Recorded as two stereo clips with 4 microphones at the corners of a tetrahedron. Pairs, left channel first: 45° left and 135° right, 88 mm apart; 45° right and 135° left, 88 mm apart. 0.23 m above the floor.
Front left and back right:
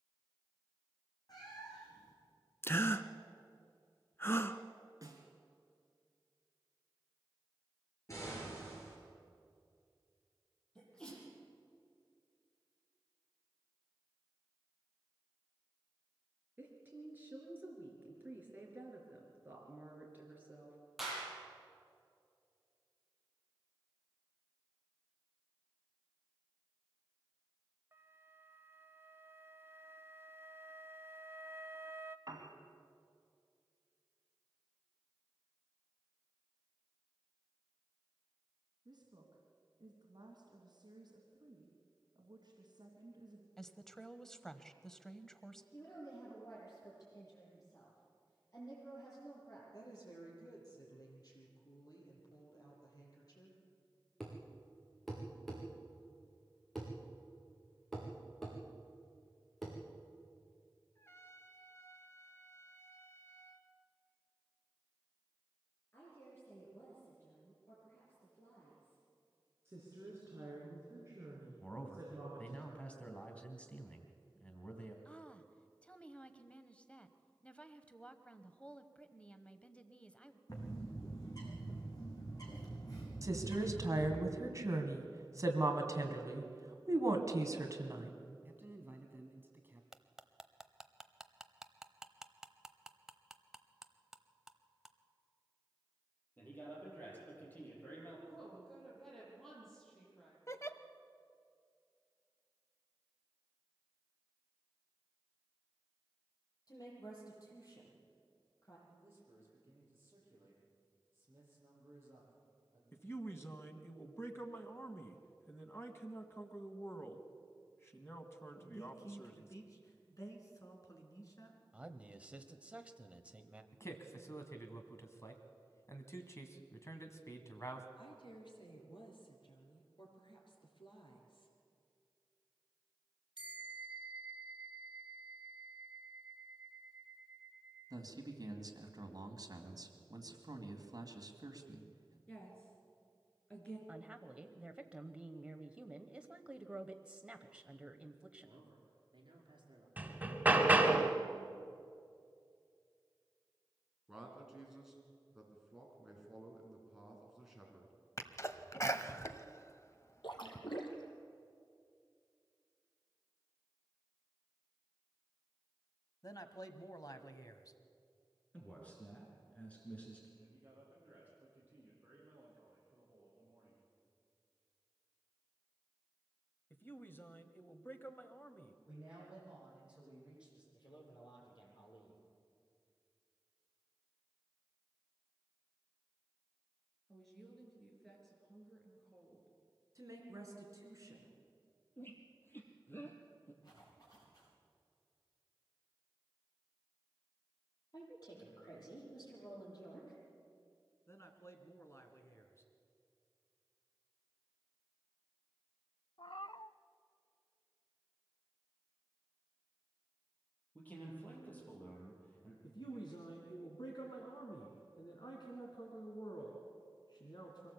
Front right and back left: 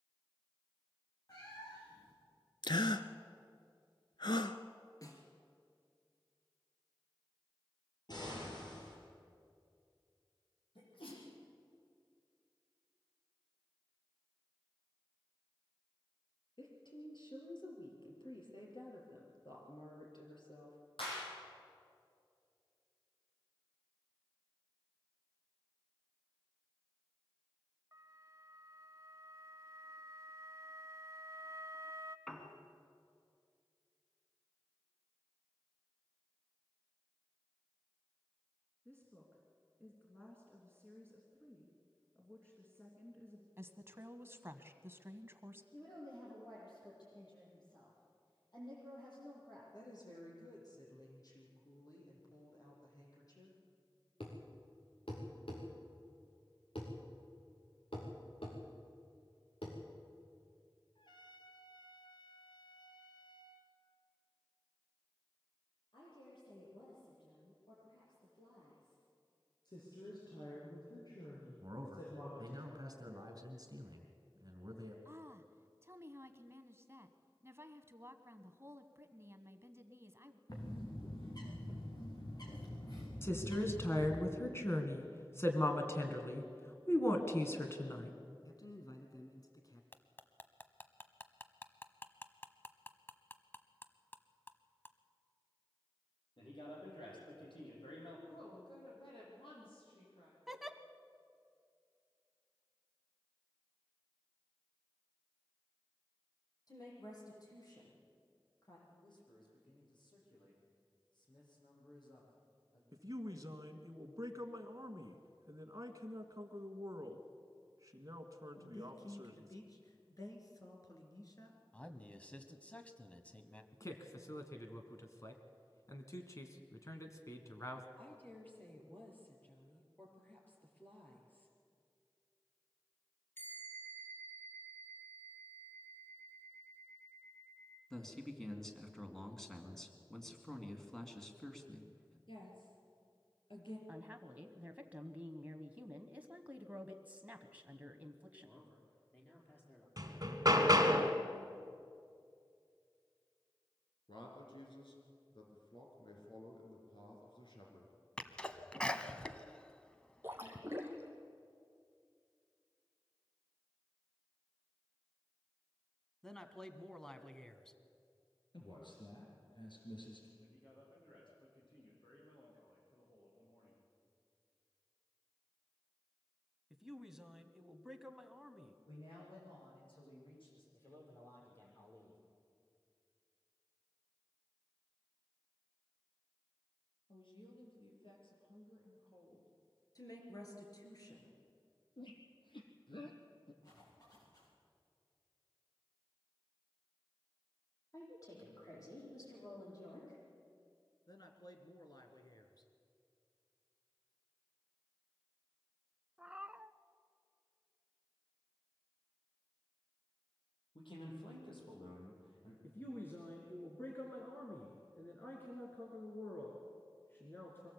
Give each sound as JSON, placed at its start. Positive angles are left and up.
{"t": 1.3, "sound": "a cat meowing", "azimuth_deg": 0, "distance_m": 5.5}
{"t": 2.6, "sound": "a gasp", "azimuth_deg": -15, "distance_m": 0.8}
{"t": 5.0, "sound": "a snare drum", "azimuth_deg": -90, "distance_m": 3.0}
{"t": 8.1, "sound": "an explosion", "azimuth_deg": -10, "distance_m": 5.5}
{"t": 10.8, "sound": "a sneeze", "azimuth_deg": -35, "distance_m": 9.5}
{"t": 16.6, "sound": "a woman speaking", "azimuth_deg": -70, "distance_m": 4.5}
{"t": 21.0, "sound": "a clap", "azimuth_deg": -50, "distance_m": 8.0}
{"t": 27.9, "sound": "a flute", "azimuth_deg": 170, "distance_m": 0.6}
{"t": 32.3, "sound": "a piano", "azimuth_deg": -125, "distance_m": 2.5}
{"t": 38.9, "sound": "a woman speaking", "azimuth_deg": -115, "distance_m": 2.5}
{"t": 43.6, "sound": "a woman speaking", "azimuth_deg": 125, "distance_m": 1.2}
{"t": 45.7, "sound": "a woman speaking", "azimuth_deg": -5, "distance_m": 6.5}
{"t": 49.7, "sound": "a woman speaking", "azimuth_deg": 0, "distance_m": 6.0}
{"t": 54.2, "sound": "a thud", "azimuth_deg": -45, "distance_m": 5.0}
{"t": 61.0, "sound": "a trumpet", "azimuth_deg": -15, "distance_m": 1.7}
{"t": 65.9, "sound": "a woman speaking", "azimuth_deg": -20, "distance_m": 5.0}
{"t": 69.7, "sound": "a woman speaking", "azimuth_deg": -75, "distance_m": 4.5}
{"t": 71.6, "sound": "a man speaking", "azimuth_deg": 115, "distance_m": 2.5}
{"t": 75.0, "sound": "a woman speaking", "azimuth_deg": 110, "distance_m": 1.1}
{"t": 80.5, "sound": "a bird", "azimuth_deg": 0, "distance_m": 4.0}
{"t": 83.2, "sound": "a woman speaking", "azimuth_deg": -95, "distance_m": 2.5}
{"t": 88.5, "sound": "a man speaking", "azimuth_deg": -75, "distance_m": 1.7}
{"t": 89.9, "sound": "cutlery clinking", "azimuth_deg": -60, "distance_m": 0.8}
{"t": 96.4, "sound": "a man speaking", "azimuth_deg": -25, "distance_m": 8.0}
{"t": 98.3, "sound": "a woman speaking", "azimuth_deg": -40, "distance_m": 9.0}
{"t": 100.5, "sound": "a giggle", "azimuth_deg": 50, "distance_m": 1.0}
{"t": 106.7, "sound": "a woman speaking", "azimuth_deg": 0, "distance_m": 7.5}
{"t": 108.9, "sound": "a man speaking", "azimuth_deg": -75, "distance_m": 8.0}
{"t": 112.9, "sound": "a man speaking", "azimuth_deg": 100, "distance_m": 1.6}
{"t": 118.6, "sound": "a man speaking", "azimuth_deg": 0, "distance_m": 3.5}
{"t": 121.7, "sound": "a man speaking", "azimuth_deg": -85, "distance_m": 1.3}
{"t": 123.7, "sound": "a man speaking", "azimuth_deg": -5, "distance_m": 1.7}
{"t": 128.0, "sound": "a woman speaking", "azimuth_deg": 25, "distance_m": 4.5}
{"t": 133.4, "sound": "a bell", "azimuth_deg": -110, "distance_m": 4.5}
{"t": 137.9, "sound": "a man speaking", "azimuth_deg": -130, "distance_m": 2.5}
{"t": 142.3, "sound": "a woman speaking", "azimuth_deg": -30, "distance_m": 5.0}
{"t": 143.9, "sound": "a woman speaking", "azimuth_deg": 170, "distance_m": 1.0}
{"t": 148.4, "sound": "a man speaking", "azimuth_deg": -110, "distance_m": 5.0}
{"t": 150.0, "sound": "hammering", "azimuth_deg": 160, "distance_m": 1.8}
{"t": 154.1, "sound": "a man speaking", "azimuth_deg": -50, "distance_m": 3.5}
{"t": 158.2, "sound": "a sneeze", "azimuth_deg": 25, "distance_m": 1.1}
{"t": 160.2, "sound": "a splash", "azimuth_deg": 70, "distance_m": 2.5}
{"t": 166.2, "sound": "a man speaking", "azimuth_deg": 35, "distance_m": 1.3}
{"t": 168.5, "sound": "a man speaking", "azimuth_deg": -30, "distance_m": 4.0}
{"t": 170.4, "sound": "a man speaking", "azimuth_deg": -70, "distance_m": 9.0}
{"t": 176.7, "sound": "a man speaking", "azimuth_deg": 60, "distance_m": 1.2}
{"t": 178.9, "sound": "a man speaking", "azimuth_deg": -60, "distance_m": 9.5}
{"t": 180.7, "sound": "a man speaking", "azimuth_deg": 15, "distance_m": 7.0}
{"t": 187.1, "sound": "a woman speaking", "azimuth_deg": -40, "distance_m": 5.0}
{"t": 189.9, "sound": "a woman speaking", "azimuth_deg": -85, "distance_m": 4.0}
{"t": 192.0, "sound": "a squeak", "azimuth_deg": -20, "distance_m": 2.5}
{"t": 193.6, "sound": "a zipper", "azimuth_deg": 0, "distance_m": 8.0}
{"t": 197.9, "sound": "a woman speaking", "azimuth_deg": 5, "distance_m": 9.0}
{"t": 201.1, "sound": "a man speaking", "azimuth_deg": -10, "distance_m": 2.5}
{"t": 206.2, "sound": "a cat meowing", "azimuth_deg": 60, "distance_m": 0.5}
{"t": 210.8, "sound": "a man speaking", "azimuth_deg": -25, "distance_m": 7.0}
{"t": 212.6, "sound": "a man speaking", "azimuth_deg": 20, "distance_m": 2.5}